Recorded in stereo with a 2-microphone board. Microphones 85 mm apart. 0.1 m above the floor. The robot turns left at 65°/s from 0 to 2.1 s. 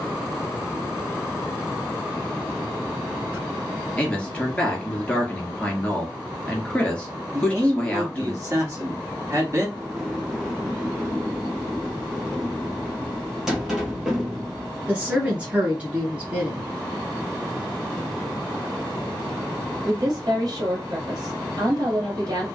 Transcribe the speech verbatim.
Amos turned back into the darkening pine knoll, and Chris pushed his way out to the assassin had been. The servants hurried to do his bidding. With this very short preface, Aunt Helena began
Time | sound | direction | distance
4.0 | a man speaking | 15° left (ahead or behind) | 1.3 m
7.3 | a man speaking | 40° right (ahead or behind) | 1.5 m
9.8 | a sliding door | 5° right (ahead or behind) | 1.1 m
14.9 | a woman speaking | 15° right (ahead or behind) | 1.1 m
19.8 | a woman speaking | 45° right (ahead or behind) | 1.7 m